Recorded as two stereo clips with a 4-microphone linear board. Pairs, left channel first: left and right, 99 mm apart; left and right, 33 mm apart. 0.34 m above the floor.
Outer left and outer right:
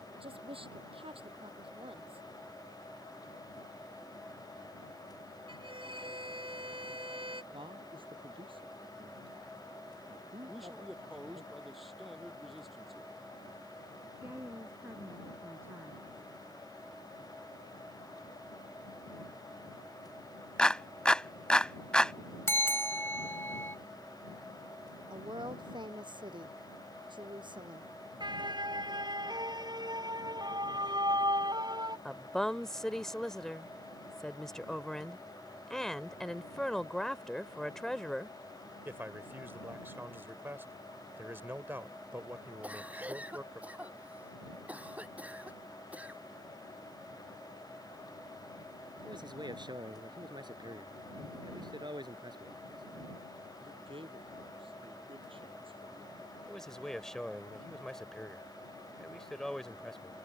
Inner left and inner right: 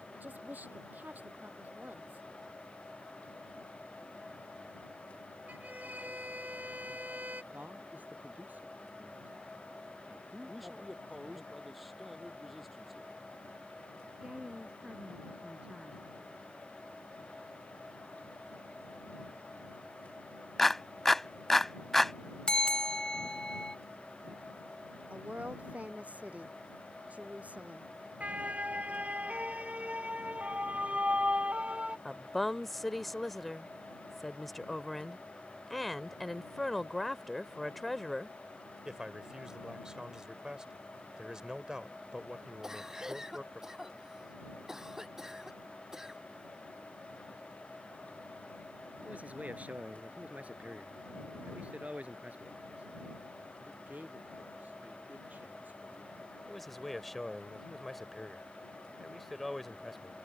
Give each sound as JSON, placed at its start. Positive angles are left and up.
{"t": 0.1, "sound": "a woman speaking", "side_deg": -85}
{"t": 5.5, "sound": "a violin", "side_deg": -70}
{"t": 7.5, "sound": "a man speaking", "side_deg": -70}
{"t": 10.5, "sound": "a man speaking", "side_deg": 0}
{"t": 14.2, "sound": "a woman speaking", "side_deg": -25}
{"t": 20.6, "sound": "a clap", "side_deg": 10}
{"t": 22.5, "sound": "a bell", "side_deg": 30}
{"t": 25.1, "sound": "a woman speaking", "side_deg": -55}
{"t": 28.2, "sound": "a siren", "side_deg": -55}
{"t": 32.0, "sound": "a woman speaking", "side_deg": 5}
{"t": 38.9, "sound": "a man speaking", "side_deg": -25}
{"t": 42.6, "sound": "a cough", "side_deg": -15}
{"t": 49.0, "sound": "a man speaking", "side_deg": -55}
{"t": 53.6, "sound": "a man speaking", "side_deg": -75}
{"t": 56.5, "sound": "a man speaking", "side_deg": 5}